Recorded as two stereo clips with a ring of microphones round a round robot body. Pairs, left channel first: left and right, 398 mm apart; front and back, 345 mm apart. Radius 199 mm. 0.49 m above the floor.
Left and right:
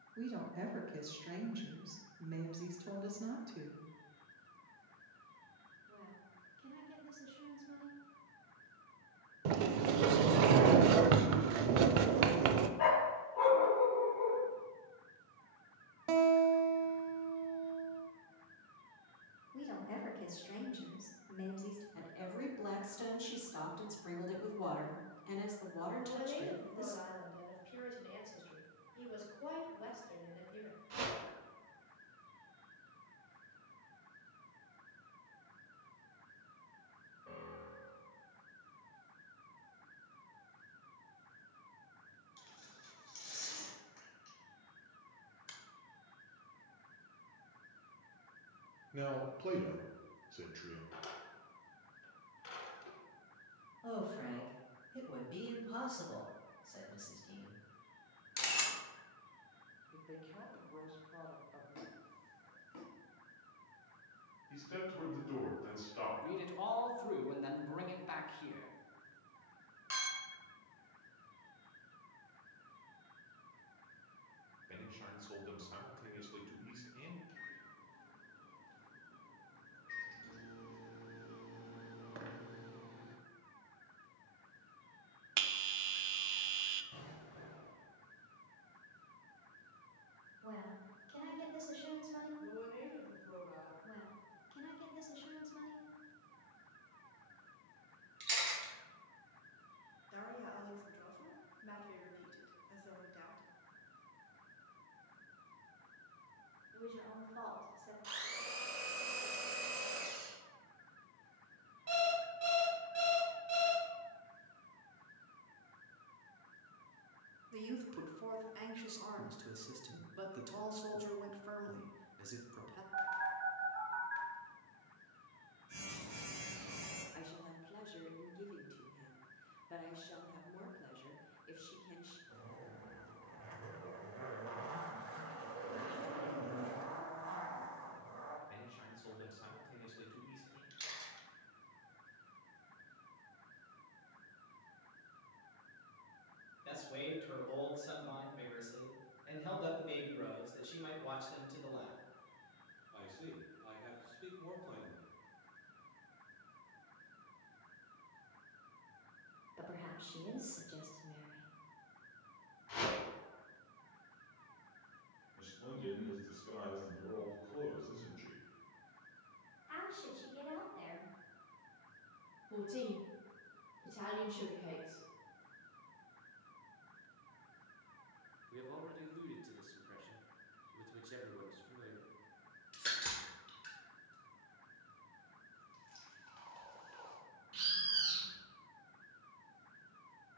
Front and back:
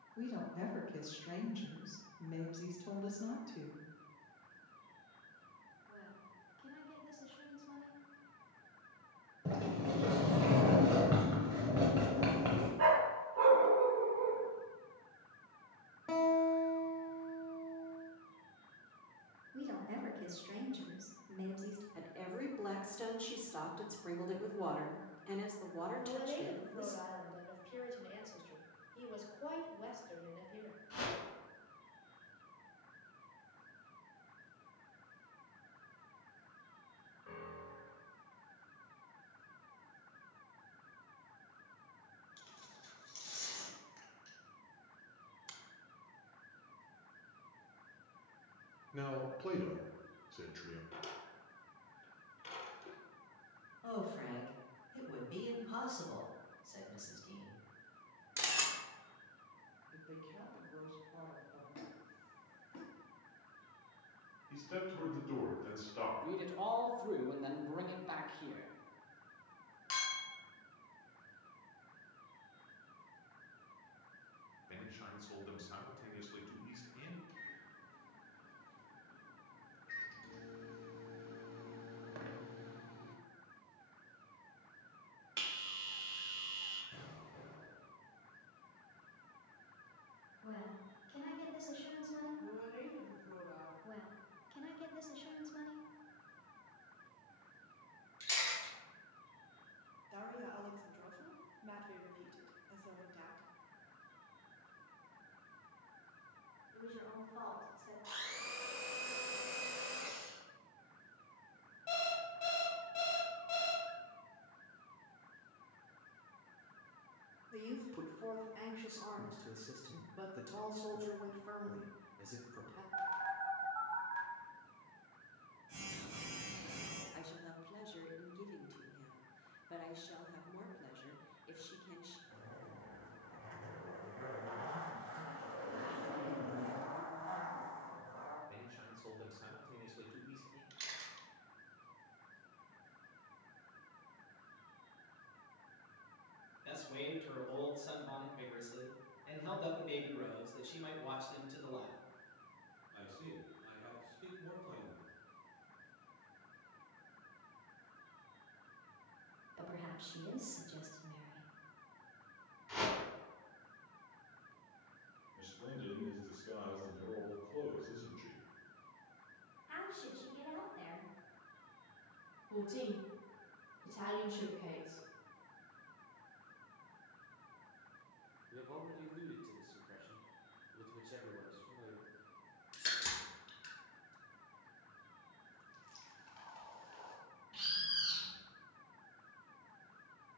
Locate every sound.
0.2 s a woman speaking: 50° right, 0.9 m
5.9 s a woman speaking: 90° right, 1.1 m
9.4 s a sliding door: 100° right, 0.5 m
12.8 s a dog barking: 135° left, 0.9 m
16.1 s a guitar: 90° right, 0.6 m
19.5 s a woman speaking: 145° left, 1.4 m
21.9 s a woman speaking: 85° left, 1.6 m
26.0 s a woman speaking: 70° left, 2 m
30.9 s a whoosh: 55° right, 1.2 m
37.3 s a piano: 15° left, 2.5 m
42.4 s tearing paper: 50° left, 3 m
45.5 s a finger snap: 150° left, 1.2 m
48.9 s a man speaking: 90° right, 0.6 m
50.9 s a drawer: 70° left, 1.5 m
53.8 s a man speaking: 10° left, 2 m
58.4 s a camera shutter: 100° left, 1.6 m
59.9 s a woman speaking: 175° right, 1.1 m
61.8 s a squeak: 45° left, 2.5 m
64.5 s a man speaking: 40° left, 2.5 m
66.2 s a man speaking: 110° left, 1.0 m
69.9 s a clink: 5° right, 1.3 m
74.7 s a man speaking: 30° right, 1.3 m
77.3 s a microwave: 60° left, 1.7 m
82.2 s a dropped coin: 150° right, 0.6 m
85.4 s a bell: 120° right, 0.5 m
86.9 s an explosion: 65° left, 2 m
90.4 s a woman speaking: 55° right, 1.8 m
92.4 s a woman speaking: 60° left, 3 m
93.8 s a woman speaking: 85° left, 1.1 m
98.2 s a camera shutter: 75° right, 1.5 m
100.1 s a woman speaking: 120° left, 1.3 m
106.7 s a woman speaking: 35° right, 1.8 m
108.0 s a blender: 95° right, 1.7 m
111.9 s an alarm clock: 35° right, 1.6 m
117.5 s a man speaking: 100° right, 0.8 m
122.9 s a phone buzzing: 150° right, 1.7 m
127.1 s a woman speaking: 35° left, 0.8 m
132.3 s a zipper: 140° right, 0.9 m
138.5 s a man speaking: 105° left, 1.3 m
140.7 s a camera shutter: 170° right, 1.5 m
146.7 s a man speaking: 30° left, 2 m
152.9 s a man speaking: 160° right, 1.7 m
159.6 s a woman speaking: 175° right, 1.5 m
162.7 s a whoosh: 90° left, 1.9 m
165.3 s a man speaking: 35° left, 2.5 m
169.7 s a woman speaking: 50° left, 2.5 m
172.5 s a woman speaking: 20° left, 2.5 m
178.5 s a man speaking: 115° right, 0.9 m
182.7 s a crack: 5° left, 2.5 m
187.5 s a bird: 90° right, 1.3 m